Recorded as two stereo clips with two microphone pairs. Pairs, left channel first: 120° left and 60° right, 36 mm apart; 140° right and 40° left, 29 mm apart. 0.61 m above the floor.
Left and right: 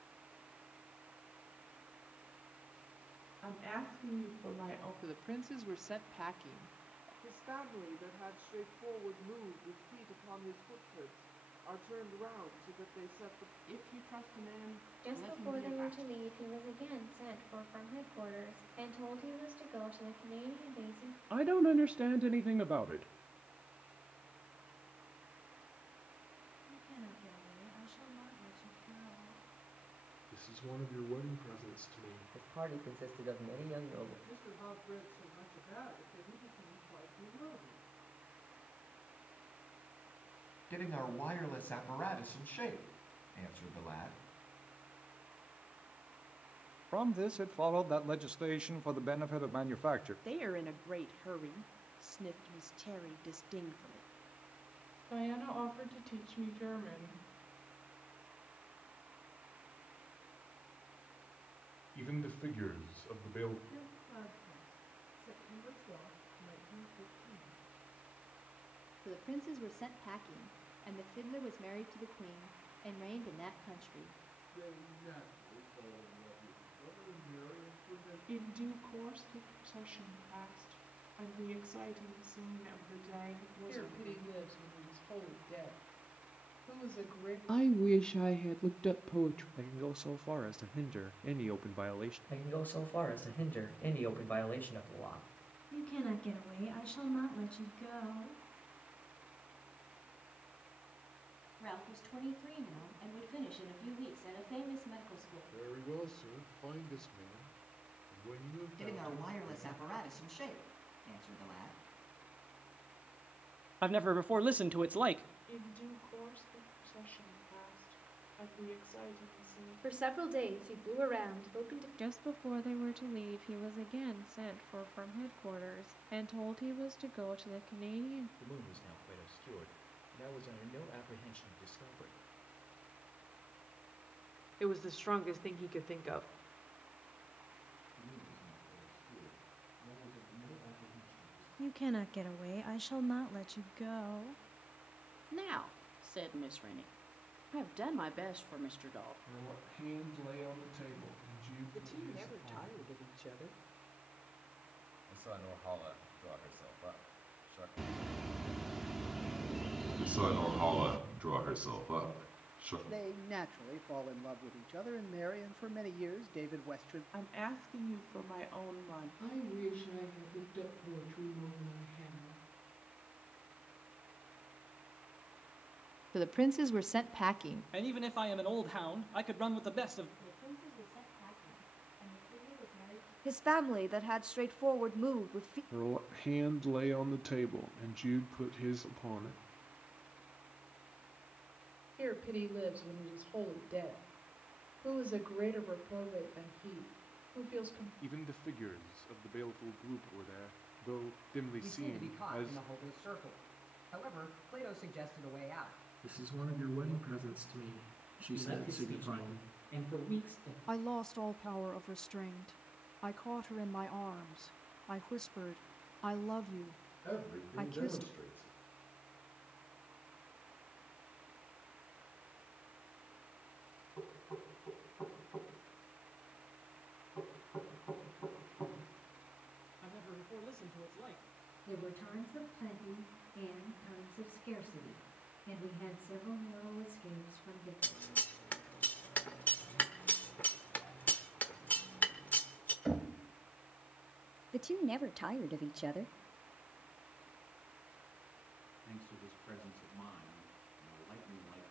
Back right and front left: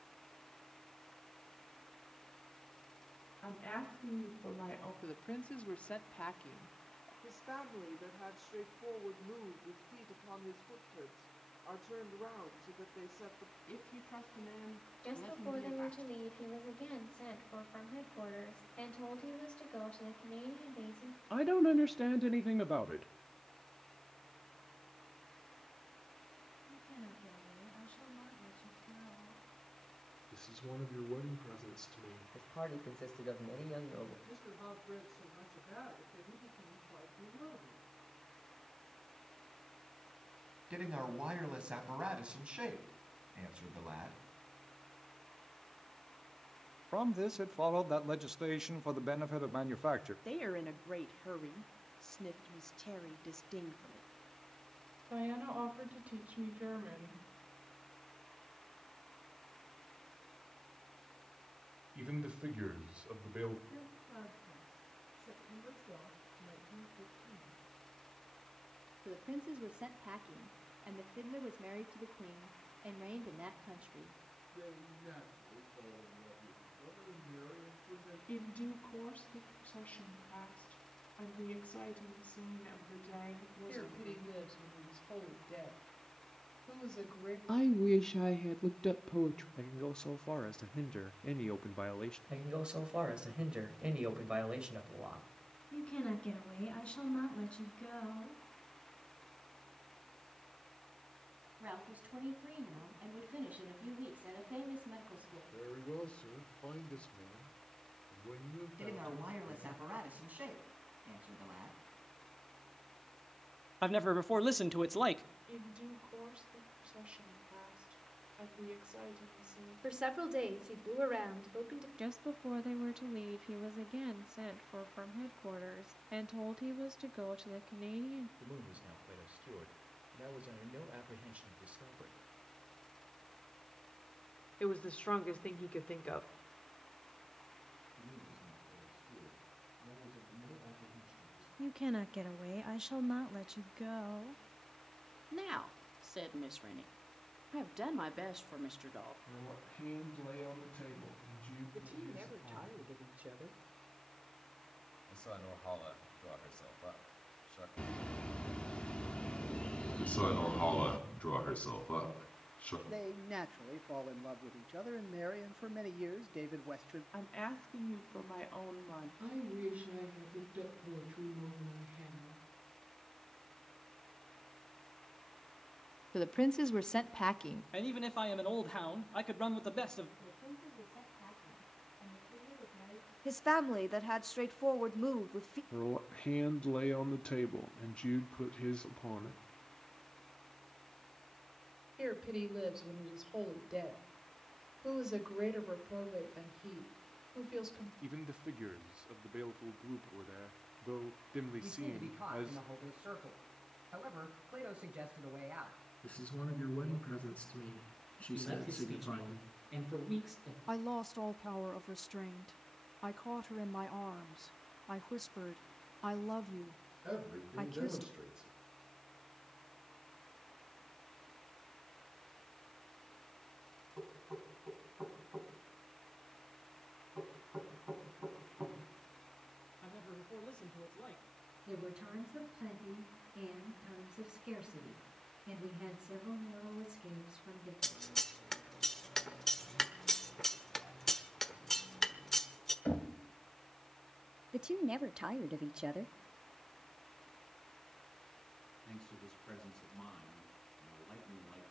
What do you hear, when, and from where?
3.4 s a woman speaking: 165° right, 4 m
5.0 s a woman speaking: 135° right, 0.8 m
7.2 s a woman speaking: 50° right, 1.2 m
13.7 s a woman speaking: 115° right, 4.5 m
15.0 s a woman speaking: 110° right, 3 m
21.3 s a woman speaking: 55° right, 0.7 m
26.7 s a woman speaking: 145° right, 5.5 m
30.3 s a man speaking: 155° left, 1.8 m
32.3 s a man speaking: 75° right, 2 m
34.2 s a woman speaking: 130° left, 7 m
40.7 s a man speaking: 85° left, 3.5 m
46.9 s a man speaking: 25° right, 0.7 m
50.2 s a woman speaking: 100° right, 0.9 m
55.1 s a woman speaking: 45° left, 3 m
62.0 s a man speaking: 80° left, 3 m
63.7 s a woman speaking: 135° left, 9.5 m
69.0 s a woman speaking: 50° left, 1.0 m
74.5 s a man speaking: 110° left, 8 m
78.3 s a woman speaking: 120° right, 5.5 m
83.7 s a woman speaking: 165° left, 3.5 m
87.5 s a woman speaking: 160° left, 0.7 m
89.6 s a man speaking: 105° right, 0.6 m
92.3 s a man speaking: 90° left, 3 m
95.7 s a woman speaking: 175° left, 5 m
101.6 s a woman speaking: 55° left, 5 m
105.5 s a man speaking: 175° right, 1.7 m
108.8 s a man speaking: 40° left, 5 m
113.8 s a man speaking: 50° right, 0.7 m
115.5 s a woman speaking: 85° left, 2.5 m
119.8 s a woman speaking: 15° right, 1.9 m
122.0 s a woman speaking: 10° right, 0.7 m
128.4 s a man speaking: 65° left, 2.0 m
134.6 s a woman speaking: 165° right, 1.2 m
138.0 s a man speaking: 95° left, 7 m
141.6 s a woman speaking: 40° left, 0.6 m
145.3 s a woman speaking: 25° right, 1.2 m
149.3 s a man speaking: 155° right, 3.5 m
151.7 s a woman speaking: 45° left, 1.7 m
155.1 s a man speaking: 90° right, 3 m
157.8 s a bird: 145° right, 1.5 m
160.0 s a man speaking: 110° right, 5 m
162.9 s a man speaking: 10° right, 0.7 m
167.1 s a woman speaking: 175° right, 1.2 m
169.2 s a woman speaking: 70° left, 8.5 m
176.1 s a woman speaking: 115° right, 0.6 m
177.7 s a man speaking: 130° right, 1.2 m
180.2 s a woman speaking: 175° left, 3.5 m
183.2 s a woman speaking: 70° right, 0.8 m
185.7 s a man speaking: 135° right, 0.7 m
192.0 s a woman speaking: 30° right, 2.5 m
198.0 s a man speaking: 75° left, 0.9 m
201.6 s a man speaking: 30° left, 3 m
206.0 s a man speaking: 105° right, 5.5 m
208.3 s a man speaking: 125° left, 8 m
210.7 s a woman speaking: 145° left, 0.6 m
217.0 s a man speaking: 100° left, 9.5 m
224.0 s knocking: 100° left, 5 m
229.8 s a man speaking: 175° left, 8 m
231.7 s a woman speaking: 100° left, 5.5 m
237.8 s scissors: 145° left, 1.1 m
242.8 s knocking: 160° right, 2 m
244.5 s a woman speaking: 5° left, 0.7 m
248.8 s a man speaking: 155° left, 8 m